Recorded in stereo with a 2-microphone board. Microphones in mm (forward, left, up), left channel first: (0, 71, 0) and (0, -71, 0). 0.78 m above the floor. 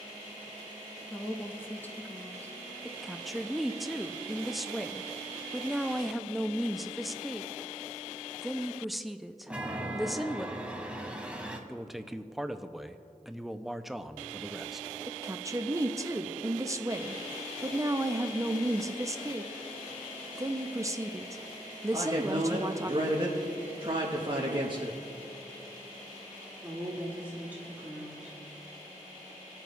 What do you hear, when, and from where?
1.1 s a woman speaking: 15° left (ahead or behind), 1.0 m
2.9 s a woman speaking: centre (ahead or behind), 0.5 m
9.5 s a chime: 10° right (ahead or behind), 1.1 m
11.7 s a man speaking: centre (ahead or behind), 0.5 m
15.1 s a woman speaking: 20° right (ahead or behind), 0.5 m
21.9 s a man speaking: 35° right (ahead or behind), 1.1 m
26.6 s a woman speaking: 15° right (ahead or behind), 1.8 m